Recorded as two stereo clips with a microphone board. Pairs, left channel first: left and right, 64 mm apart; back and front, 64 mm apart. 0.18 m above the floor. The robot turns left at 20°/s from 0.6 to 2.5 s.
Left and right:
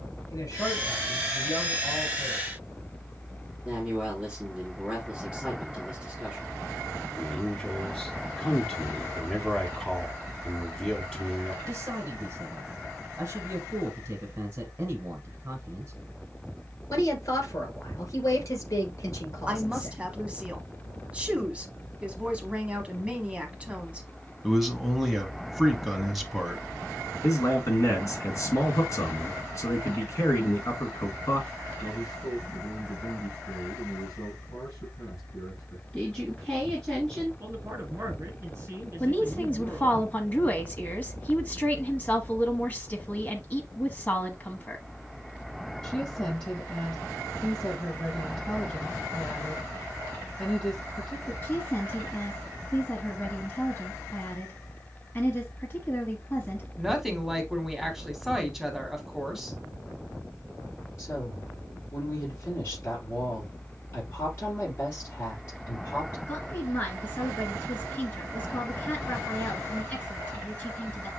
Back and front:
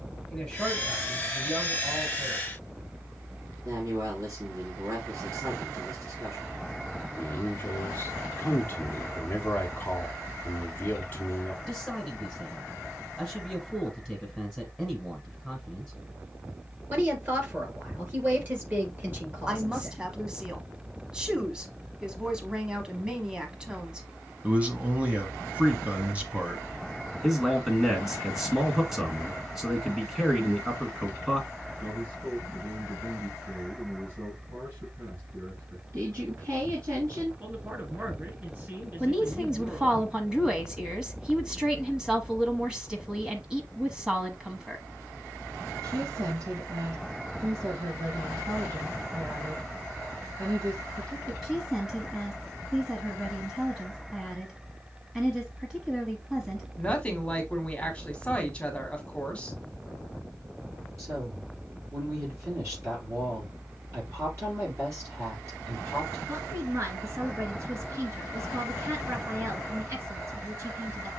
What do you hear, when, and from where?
0.3 s a man speaking: 95° left, 4 m; by 2.5 s 60° left, 4 m
3.6 s a man speaking: 10° right, 2.5 m
7.2 s a man speaking: 165° left, 1.1 m
11.7 s a man speaking: 80° right, 1.2 m
16.9 s a woman speaking: 55° left, 2.5 m
19.5 s a woman speaking: 60° right, 1.1 m
24.4 s a man speaking: 5° right, 1.2 m
27.2 s a man speaking: 80° left, 2 m
31.8 s a man speaking: 60° left, 4.5 m
35.9 s a woman speaking: 15° left, 2.5 m
37.4 s a man speaking: 55° right, 2.0 m
39.0 s a woman speaking: 70° left, 1.2 m
45.8 s a woman speaking: 20° left, 3.5 m
51.4 s a woman speaking: 80° left, 1.2 m
56.8 s a woman speaking: 165° right, 1.2 m
61.0 s a woman speaking: 40° left, 5 m
66.3 s a woman speaking: 30° left, 2.5 m